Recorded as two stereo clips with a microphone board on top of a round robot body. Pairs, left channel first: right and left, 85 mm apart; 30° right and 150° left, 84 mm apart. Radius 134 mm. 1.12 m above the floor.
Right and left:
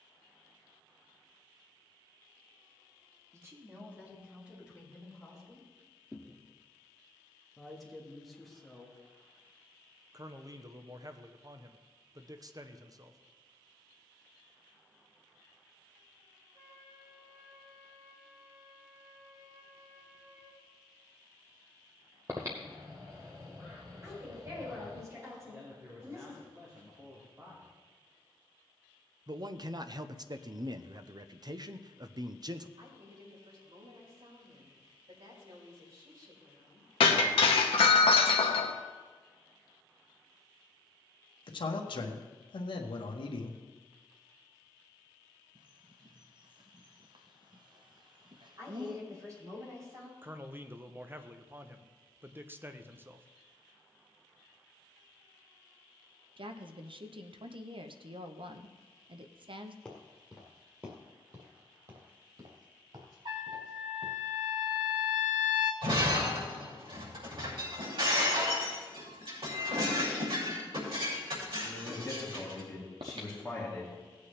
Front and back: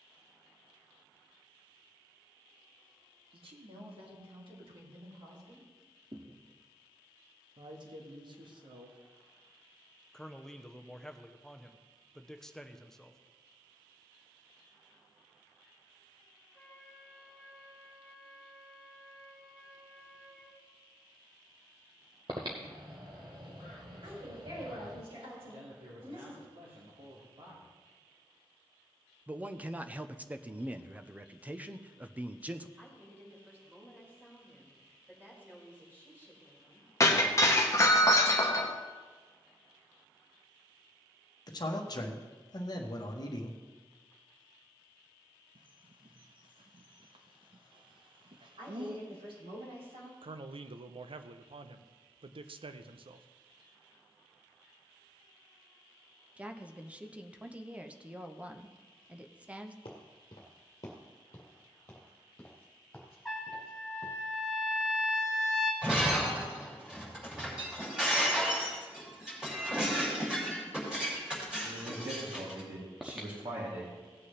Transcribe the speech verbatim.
Did you know of that encounter between him and Crosby? Try to abuse yourself. Colonel leaned a little more heavily upon him, but Dick steadied himself. I think very well of Mister Elton. Then if there was an ounce of flesh on the whole of the body. But one cannot help expecting men who have the reputation of being gentle. I hated him the first moment I saw him, but that's no reason she should hate him. The child drank and then went on eating. I hated him the first moment I saw him. Colonel leaned a little more heavily upon him, but Dick steadied himself. Jack has been shooting twenty years to your one, and it stands... It was difficult because she was quieted.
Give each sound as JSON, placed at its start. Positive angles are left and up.
{"t": 3.3, "sound": "a woman speaking", "azimuth_deg": 145, "distance_m": 2.5}
{"t": 6.1, "sound": "a thud", "azimuth_deg": 180, "distance_m": 0.8}
{"t": 7.6, "sound": "a man speaking", "azimuth_deg": 180, "distance_m": 1.6}
{"t": 10.1, "sound": "a man speaking", "azimuth_deg": 55, "distance_m": 0.9}
{"t": 16.5, "sound": "a flute", "azimuth_deg": 75, "distance_m": 4.5}
{"t": 22.3, "sound": "breathing", "azimuth_deg": 130, "distance_m": 0.8}
{"t": 24.0, "sound": "a woman speaking", "azimuth_deg": 145, "distance_m": 5.5}
{"t": 25.4, "sound": "a man speaking", "azimuth_deg": 150, "distance_m": 2.5}
{"t": 29.3, "sound": "a man speaking", "azimuth_deg": 80, "distance_m": 0.8}
{"t": 32.8, "sound": "a woman speaking", "azimuth_deg": 80, "distance_m": 5.5}
{"t": 37.0, "sound": "breaking glass", "azimuth_deg": -85, "distance_m": 1.0}
{"t": 41.5, "sound": "a man speaking", "azimuth_deg": -70, "distance_m": 1.4}
{"t": 45.5, "sound": "a bird", "azimuth_deg": 120, "distance_m": 1.0}
{"t": 48.6, "sound": "a woman speaking", "azimuth_deg": 140, "distance_m": 3.5}
{"t": 50.2, "sound": "a man speaking", "azimuth_deg": 155, "distance_m": 0.8}
{"t": 56.4, "sound": "a woman speaking", "azimuth_deg": 75, "distance_m": 0.8}
{"t": 59.9, "sound": "footsteps", "azimuth_deg": -10, "distance_m": 1.5}
{"t": 63.2, "sound": "a trumpet", "azimuth_deg": 60, "distance_m": 2.0}
{"t": 65.8, "sound": "breaking glass", "azimuth_deg": 70, "distance_m": 5.0}
{"t": 71.6, "sound": "a man speaking", "azimuth_deg": -175, "distance_m": 2.0}
{"t": 73.0, "sound": "breathing", "azimuth_deg": 60, "distance_m": 0.7}